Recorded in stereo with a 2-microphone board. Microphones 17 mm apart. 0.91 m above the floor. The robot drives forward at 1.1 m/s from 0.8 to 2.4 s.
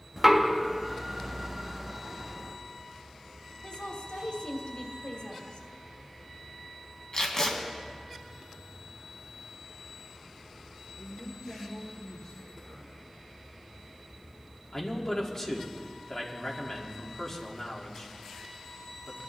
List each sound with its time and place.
0.2 s knocking: 15° right (ahead or behind), 0.8 m; by 2.5 s 10° right (ahead or behind), 1.3 m
3.6 s a woman speaking: 80° left, 2 m
7.1 s tape being pulled: 40° left (ahead or behind), 2 m
11.0 s a woman speaking: 35° left (ahead or behind), 2 m
14.7 s a man speaking: 30° left (ahead or behind), 2 m